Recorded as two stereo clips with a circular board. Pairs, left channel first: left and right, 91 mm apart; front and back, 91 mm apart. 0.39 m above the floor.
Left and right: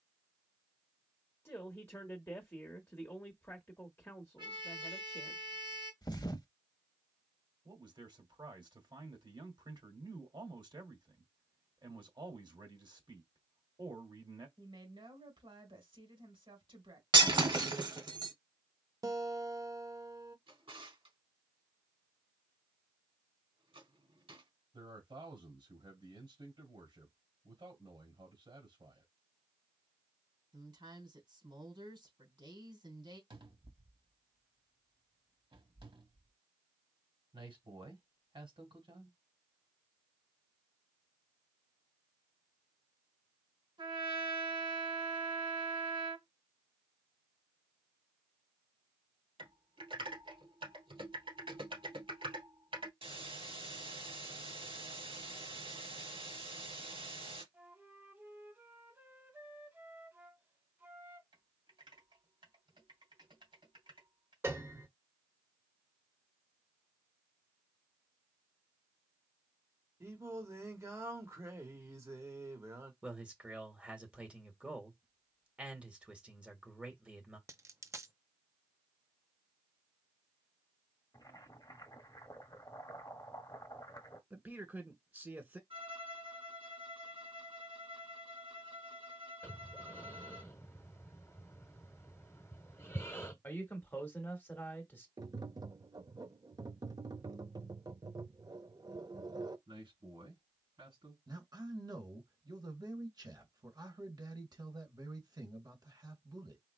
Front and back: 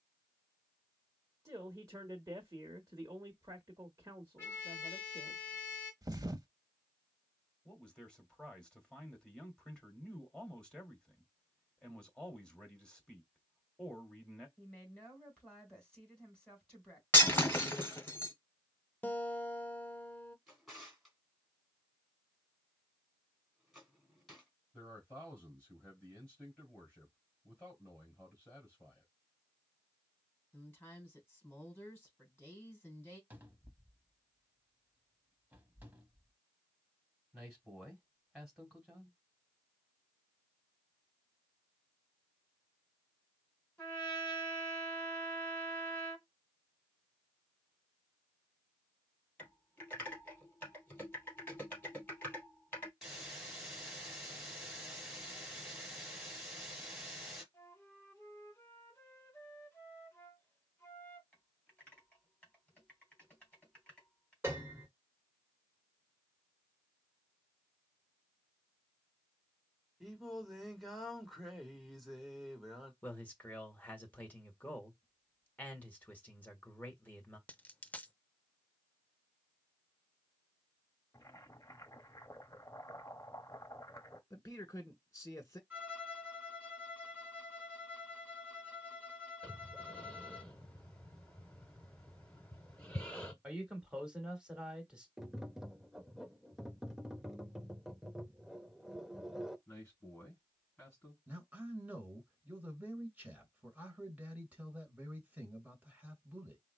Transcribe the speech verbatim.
Still, he turned a deaf ear to the only practical counsel that had a chance. What was their surprise to find that the young printer knew almost everything, and was always ready to speak, or read an... He made no reply, but seated himself to breakfast. There are thousands who have the instinct of worship without knowing how to satisfy it. Sometimes it smolders for days and days. Nice boy? Asked Uncle John. People think I'm crazy, but I'm... Well, his grill has a plating of gold, and his twistings are greatly admired. But Peter couldn't see a thing. Are you composed enough, said I, to... Nice boy, asked him. Now I know you're the very chap, for I heard Daddy tell that very thing about the half-bullet.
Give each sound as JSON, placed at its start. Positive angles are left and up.
{"t": 1.4, "sound": "a man speaking", "azimuth_deg": 145, "distance_m": 1.0}
{"t": 4.4, "sound": "a trumpet", "azimuth_deg": -65, "distance_m": 3.0}
{"t": 6.0, "sound": "a thud", "azimuth_deg": 135, "distance_m": 0.5}
{"t": 7.7, "sound": "a man speaking", "azimuth_deg": -80, "distance_m": 1.9}
{"t": 14.6, "sound": "a woman speaking", "azimuth_deg": -80, "distance_m": 3.5}
{"t": 17.1, "sound": "breaking glass", "azimuth_deg": -65, "distance_m": 1.8}
{"t": 19.0, "sound": "a guitar", "azimuth_deg": -60, "distance_m": 0.6}
{"t": 20.5, "sound": "a drawer", "azimuth_deg": -90, "distance_m": 2.5}
{"t": 24.7, "sound": "a man speaking", "azimuth_deg": -75, "distance_m": 2.5}
{"t": 30.5, "sound": "a woman speaking", "azimuth_deg": -70, "distance_m": 3.0}
{"t": 33.3, "sound": "a cupboard door", "azimuth_deg": -110, "distance_m": 1.0}
{"t": 37.3, "sound": "a man speaking", "azimuth_deg": -90, "distance_m": 2.5}
{"t": 43.8, "sound": "a trumpet", "azimuth_deg": -80, "distance_m": 3.0}
{"t": 49.4, "sound": "typing on a keyboard", "azimuth_deg": -70, "distance_m": 3.0}
{"t": 53.0, "sound": "a hiss", "azimuth_deg": -90, "distance_m": 2.5}
{"t": 57.5, "sound": "a flute", "azimuth_deg": -45, "distance_m": 1.5}
{"t": 61.3, "sound": "typing on a keyboard", "azimuth_deg": -75, "distance_m": 3.0}
{"t": 64.4, "sound": "a piano", "azimuth_deg": -135, "distance_m": 1.2}
{"t": 70.0, "sound": "singing", "azimuth_deg": -85, "distance_m": 1.2}
{"t": 73.0, "sound": "a man speaking", "azimuth_deg": -35, "distance_m": 1.4}
{"t": 77.5, "sound": "a dropped coin", "azimuth_deg": -65, "distance_m": 0.5}
{"t": 81.1, "sound": "boiling", "azimuth_deg": 50, "distance_m": 0.8}
{"t": 84.3, "sound": "a man speaking", "azimuth_deg": -35, "distance_m": 1.5}
{"t": 85.7, "sound": "a violin", "azimuth_deg": -100, "distance_m": 2.0}
{"t": 89.4, "sound": "breathing", "azimuth_deg": 65, "distance_m": 1.3}
{"t": 93.4, "sound": "a man speaking", "azimuth_deg": 115, "distance_m": 1.5}
{"t": 95.2, "sound": "tapping", "azimuth_deg": -95, "distance_m": 0.5}
{"t": 99.7, "sound": "a man speaking", "azimuth_deg": -70, "distance_m": 3.5}
{"t": 101.3, "sound": "a man speaking", "azimuth_deg": -110, "distance_m": 2.0}